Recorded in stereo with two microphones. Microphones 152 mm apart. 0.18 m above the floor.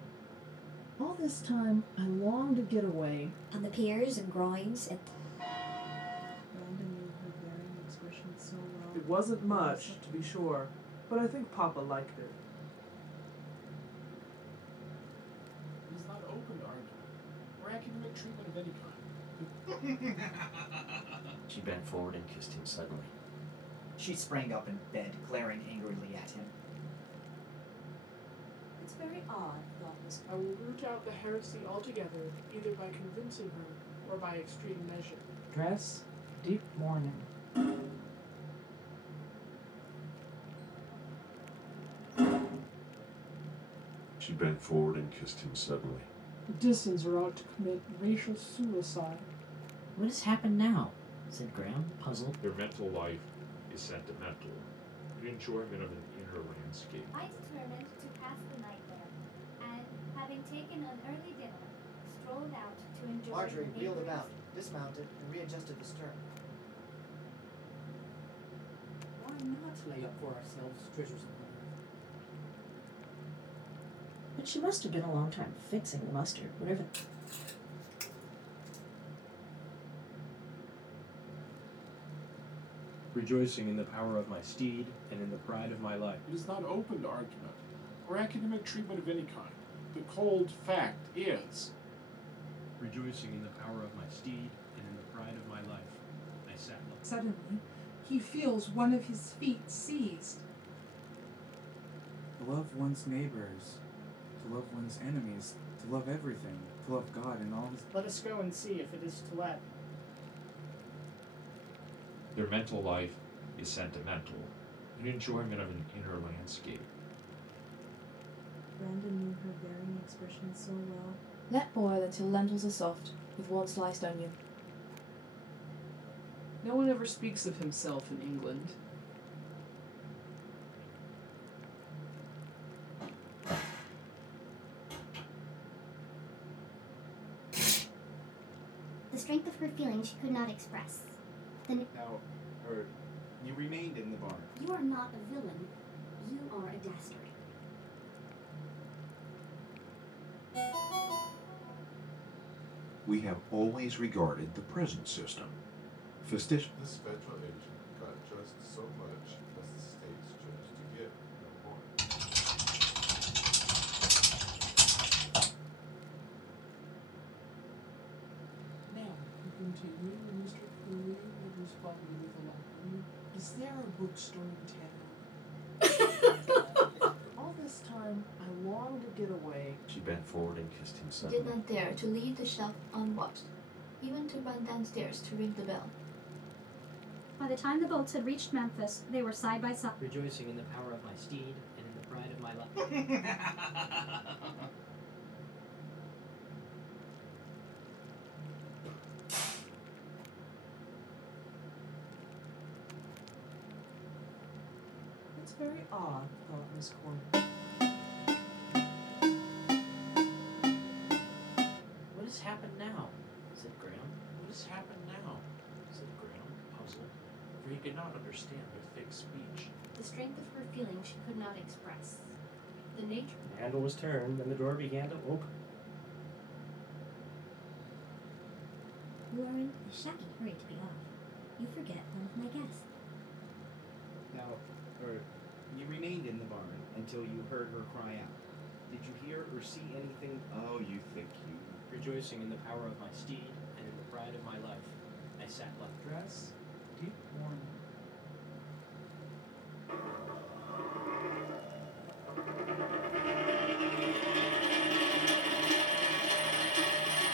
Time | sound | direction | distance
1.0 | a woman speaking | 40° right (ahead or behind) | 1.8 m
3.5 | a woman speaking | 40° left (ahead or behind) | 1.4 m
5.1 | a bell | 5° left (ahead or behind) | 0.6 m
6.5 | a woman speaking | 5° right (ahead or behind) | 1.8 m
8.9 | a woman speaking | 15° left (ahead or behind) | 1.0 m
15.9 | a man speaking | 25° right (ahead or behind) | 1.9 m
19.7 | laughter | 30° right (ahead or behind) | 1.8 m
21.5 | a man speaking | 5° left (ahead or behind) | 1.5 m
24.0 | a man speaking | 25° right (ahead or behind) | 1.2 m
28.8 | a woman speaking | 20° left (ahead or behind) | 1.5 m
30.3 | a woman speaking | 40° left (ahead or behind) | 1.2 m
35.5 | a woman speaking | 10° left (ahead or behind) | 1.4 m
37.5 | hammering | 10° right (ahead or behind) | 0.7 m
44.2 | a man speaking | 15° right (ahead or behind) | 1.4 m
46.5 | a woman speaking | 25° left (ahead or behind) | 1.3 m
50.0 | a man speaking | 20° left (ahead or behind) | 1.8 m
52.4 | a man speaking | 10° left (ahead or behind) | 1.5 m
57.1 | a woman speaking | 20° left (ahead or behind) | 1.5 m
63.3 | a man speaking | 25° left (ahead or behind) | 1.3 m
69.2 | a man speaking | 35° left (ahead or behind) | 1.4 m
74.4 | a woman speaking | 25° right (ahead or behind) | 1.7 m
76.9 | tape being pulled | 15° left (ahead or behind) | 1.2 m
83.1 | a man speaking | 20° left (ahead or behind) | 1.2 m
86.3 | a man speaking | centre (ahead or behind) | 1.0 m
92.8 | a man speaking | 5° left (ahead or behind) | 2 m
97.0 | a woman speaking | 15° left (ahead or behind) | 1.3 m
102.4 | a man speaking | 20° left (ahead or behind) | 1.6 m
107.9 | a man speaking | 15° right (ahead or behind) | 1.6 m
112.4 | a man speaking | 35° right (ahead or behind) | 1.7 m
118.8 | a woman speaking | 15° left (ahead or behind) | 1.1 m
121.5 | a woman speaking | 25° left (ahead or behind) | 1.3 m
126.6 | a woman speaking | 10° right (ahead or behind) | 1.1 m
133.0 | a cupboard door | 5° right (ahead or behind) | 1.6 m
137.5 | tearing paper | 80° right | 0.9 m
139.1 | a woman speaking | 20° left (ahead or behind) | 1.0 m
141.9 | a man speaking | 20° right (ahead or behind) | 1.6 m
144.6 | a woman speaking | 35° right (ahead or behind) | 1.9 m
150.5 | a ringtone | 35° left (ahead or behind) | 0.5 m
153.1 | a man speaking | 20° right (ahead or behind) | 1.5 m
156.8 | a man speaking | 30° left (ahead or behind) | 1.2 m
162.0 | typing on a keyboard | 35° right (ahead or behind) | 1.9 m
168.9 | a woman speaking | 15° left (ahead or behind) | 1.0 m
175.8 | a giggle | 45° left (ahead or behind) | 1.2 m
177.4 | a woman speaking | 5° left (ahead or behind) | 1.3 m
179.9 | a man speaking | 15° left (ahead or behind) | 1.5 m
181.2 | a woman speaking | 20° right (ahead or behind) | 1.3 m
187.4 | a woman speaking | 10° left (ahead or behind) | 1.7 m
190.0 | a man speaking | 15° right (ahead or behind) | 1.9 m
192.8 | laughter | 15° left (ahead or behind) | 1.0 m
198.8 | a crack | 50° right (ahead or behind) | 1.0 m
205.4 | a woman speaking | 25° left (ahead or behind) | 1.1 m
207.3 | a ringtone | 20° right (ahead or behind) | 0.9 m
212.1 | a man speaking | 10° right (ahead or behind) | 1.1 m
214.3 | a man speaking | 5° left (ahead or behind) | 1.4 m
220.0 | a woman speaking | 5° left (ahead or behind) | 1.3 m
223.4 | a man speaking | 5° left (ahead or behind) | 1.1 m
229.3 | a woman speaking | 40° right (ahead or behind) | 1.9 m
234.3 | a man speaking | 35° left (ahead or behind) | 1.7 m
240.5 | a man speaking | 30° right (ahead or behind) | 1.2 m
241.9 | a man speaking | 10° left (ahead or behind) | 1.4 m
246.0 | a woman speaking | 5° left (ahead or behind) | 1.3 m
249.9 | a dropped coin | 50° right (ahead or behind) | 0.6 m